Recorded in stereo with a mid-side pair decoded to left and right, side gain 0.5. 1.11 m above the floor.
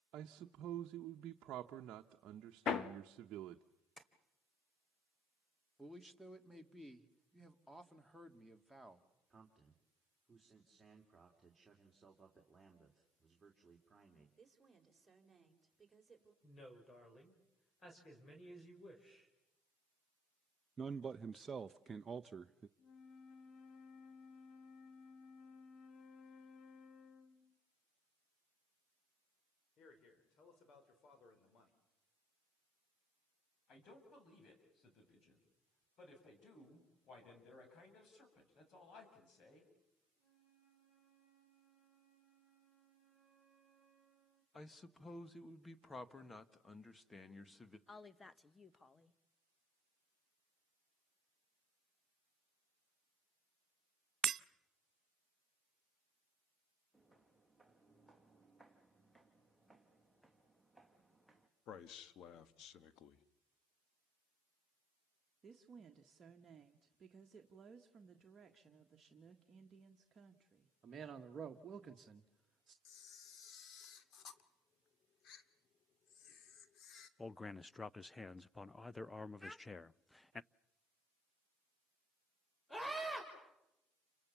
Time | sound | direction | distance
0.1 | a man speaking | 65° right | 1.0 m
2.7 | hammering | 55° left | 1.4 m
4.0 | tapping | 25° left | 2.5 m
5.8 | a man speaking | straight ahead | 2.5 m
9.3 | a man speaking | 20° right | 3.5 m
14.4 | a woman speaking | 20° right | 4.5 m
16.4 | a woman speaking | 30° left | 5.5 m
20.8 | a man speaking | 30° right | 0.7 m
22.8 | a flute | 55° left | 1.4 m
29.8 | a man speaking | 60° left | 5 m
33.7 | a man speaking | 55° left | 7.5 m
40.2 | a flute | 20° left | 6.5 m
44.5 | a man speaking | 30° left | 1.7 m
47.9 | a woman speaking | 30° left | 1.2 m
54.2 | breaking glass | 50° right | 0.6 m
56.9 | footsteps | 5° right | 3.5 m
61.7 | a man speaking | 65° left | 1.3 m
65.4 | a woman speaking | 40° right | 1.5 m
70.8 | a man speaking | 40° right | 1.4 m
72.8 | a camera shutter | 55° left | 1.6 m
77.2 | a man speaking | 25° left | 0.6 m
79.4 | a child speaking | 10° left | 0.7 m
82.7 | a scream | 10° left | 5.5 m